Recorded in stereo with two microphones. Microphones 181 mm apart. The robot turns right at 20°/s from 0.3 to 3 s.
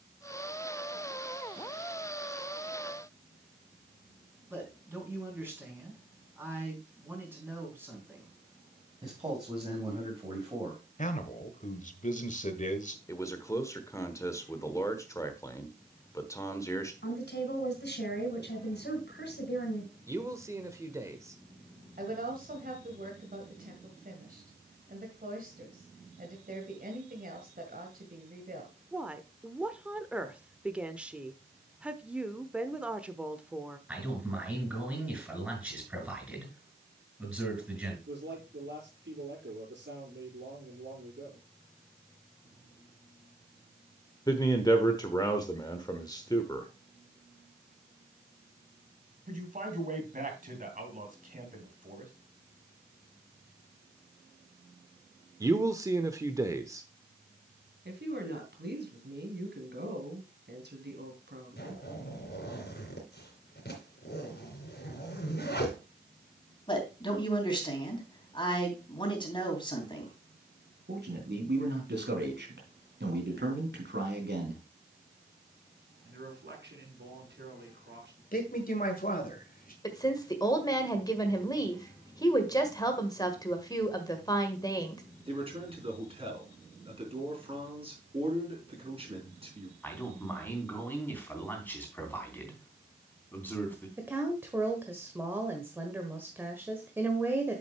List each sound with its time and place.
4.5 s a man speaking: 10° right (ahead or behind), 4 m
9.0 s a man speaking: 25° right (ahead or behind), 3 m
11.0 s a man speaking: 45° left (ahead or behind), 1.3 m
13.1 s a man speaking: 15° left (ahead or behind), 1.3 m
17.0 s a woman speaking: 70° left (ahead or behind), 3.5 m
20.1 s a man speaking: 15° right (ahead or behind), 1.0 m
22.0 s a woman speaking: 55° right (ahead or behind), 2.0 m
28.9 s a woman speaking: 5° right (ahead or behind), 0.8 m
33.9 s a man speaking: 10° right (ahead or behind), 5 m
38.1 s a man speaking: 80° right, 5.5 m
44.3 s a man speaking: 20° left (ahead or behind), 0.9 m
49.3 s a man speaking: 45° right (ahead or behind), 3 m
55.4 s a man speaking: 20° right (ahead or behind), 0.7 m
57.9 s a woman speaking: 70° right (ahead or behind), 3 m
61.6 s a zipper: 65° left (ahead or behind), 3 m
66.7 s a man speaking: 25° left (ahead or behind), 3 m
70.9 s a man speaking: 70° right (ahead or behind), 3.5 m
76.0 s a man speaking: 75° right (ahead or behind), 5.5 m
78.3 s a man speaking: 50° left (ahead or behind), 1.9 m
79.8 s a woman speaking: 20° left (ahead or behind), 1.7 m
85.3 s a man speaking: 30° right (ahead or behind), 4 m
89.8 s a man speaking: 10° left (ahead or behind), 3 m
94.0 s a woman speaking: 10° right (ahead or behind), 1.3 m